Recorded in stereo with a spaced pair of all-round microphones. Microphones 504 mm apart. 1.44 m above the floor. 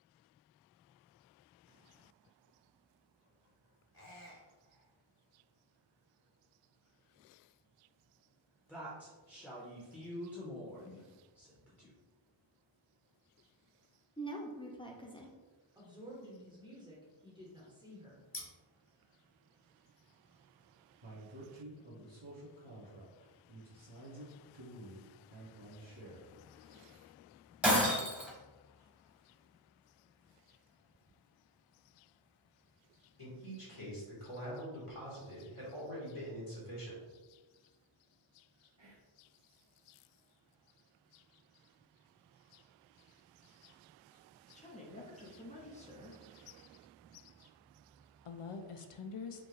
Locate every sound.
3.9 s a squeak: 45° left (ahead or behind), 1.3 m
8.7 s a woman speaking: 5° left (ahead or behind), 1.0 m
14.2 s a woman speaking: 10° left (ahead or behind), 0.5 m
15.8 s a woman speaking: 10° right (ahead or behind), 0.9 m
18.3 s scissors: 25° left (ahead or behind), 0.6 m
21.0 s a man speaking: 65° right (ahead or behind), 1.0 m
27.6 s breaking glass: 5° right (ahead or behind), 1.1 m
33.2 s a man speaking: 85° left, 1.8 m
38.8 s whispering: 60° right (ahead or behind), 0.8 m
44.5 s a woman speaking: 15° left (ahead or behind), 0.7 m
48.2 s a woman speaking: 85° left, 0.5 m